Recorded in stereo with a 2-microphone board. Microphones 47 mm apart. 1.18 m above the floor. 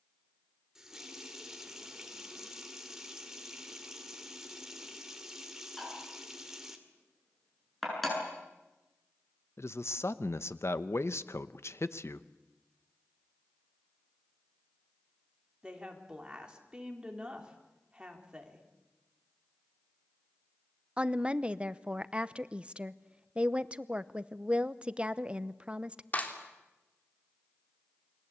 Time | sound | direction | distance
0.8 | a running tap | 10° right (ahead or behind) | 2.5 m
5.8 | cutlery clinking | 5° left (ahead or behind) | 8 m
9.6 | a man speaking | 65° left (ahead or behind) | 1.0 m
15.6 | a woman speaking | 20° right (ahead or behind) | 3.5 m
21.0 | a woman speaking | 20° right (ahead or behind) | 0.8 m
26.1 | a clap | 35° left (ahead or behind) | 3 m